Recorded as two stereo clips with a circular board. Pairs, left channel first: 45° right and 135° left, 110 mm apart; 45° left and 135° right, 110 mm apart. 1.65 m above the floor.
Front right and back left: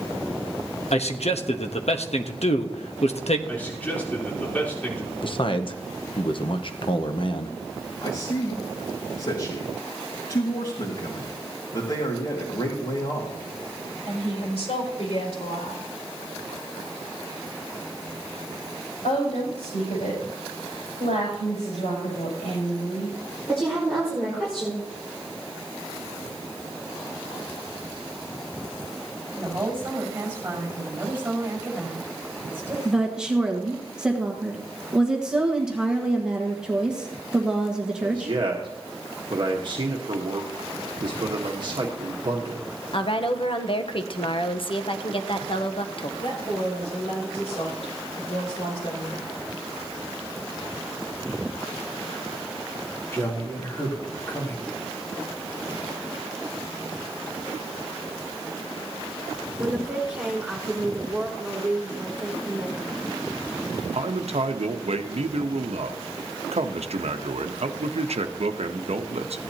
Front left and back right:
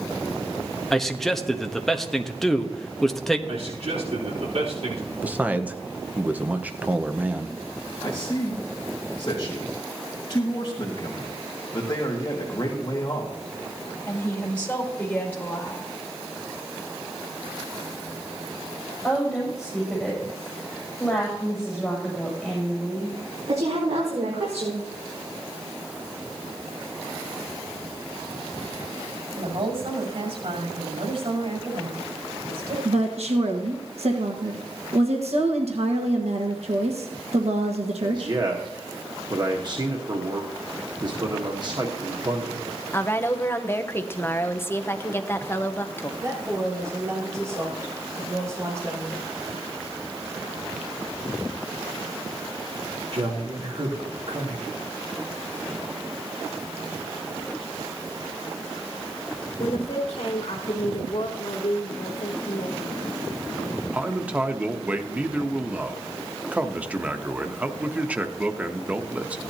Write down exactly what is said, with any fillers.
I suggested that the best thing to do was to take. I suggested that the best thing. Besides, he was a much taller man. I see, said she. Two horsemen coming, but they are yet a great way off. And he himself began to laugh. Oh, don't speak of it, laughed Missus Rockerbilt angrily. But you haven't answered my question. The whole summer passed by, and another summer after that. But surely, said Lockhart, was it so entirely a matter of choice, the laws of the church? Yes, what I have seen of her work is but an unsightly bundle. I'll ride over on Bear Creek tomorrow and see if I can get that fellow bucked. That boy is a mighty salt. John and Herbert are coming. When the fit came, I could neither work nor read nor think. Time and tide don't wait, neither will love. Come, Mister McElroy, out with your checkbook and don't listen.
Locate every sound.
0.9 s a man speaking: 40° right, 1.0 m
3.5 s a man speaking: 120° right, 4 m
5.2 s a man speaking: 60° right, 0.9 m
8.0 s a man speaking: 10° right, 2 m
14.1 s a woman speaking: 30° right, 4 m
19.0 s a woman speaking: 45° right, 7 m
23.5 s a woman speaking: 130° right, 5 m
29.4 s a woman speaking: 155° right, 5 m
32.9 s a woman speaking: 145° right, 1.5 m
38.0 s a man speaking: straight behind, 1.3 m
42.9 s a woman speaking: 20° right, 0.9 m
46.2 s a woman speaking: 75° right, 3 m
53.1 s a man speaking: 110° right, 3.5 m
59.6 s a woman speaking: 55° left, 1.7 m
63.9 s a man speaking: 150° left, 0.9 m